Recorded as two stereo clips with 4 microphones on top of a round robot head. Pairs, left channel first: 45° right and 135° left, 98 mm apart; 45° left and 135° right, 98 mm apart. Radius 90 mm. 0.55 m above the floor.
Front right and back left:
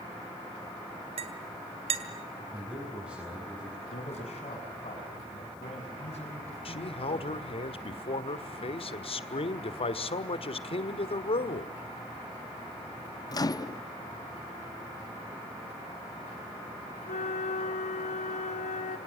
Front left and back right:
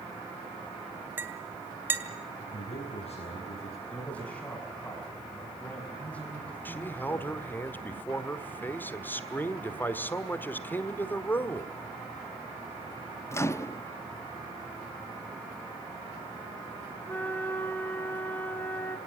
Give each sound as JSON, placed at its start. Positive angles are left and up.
{"t": 1.2, "sound": "a clink", "azimuth_deg": 155, "distance_m": 2.0}
{"t": 2.5, "sound": "a man speaking", "azimuth_deg": 60, "distance_m": 7.0}
{"t": 3.9, "sound": "a man speaking", "azimuth_deg": -30, "distance_m": 5.0}
{"t": 6.7, "sound": "a man speaking", "azimuth_deg": -25, "distance_m": 1.5}
{"t": 13.3, "sound": "a microwave", "azimuth_deg": -10, "distance_m": 0.7}
{"t": 17.1, "sound": "a flute", "azimuth_deg": -30, "distance_m": 1.3}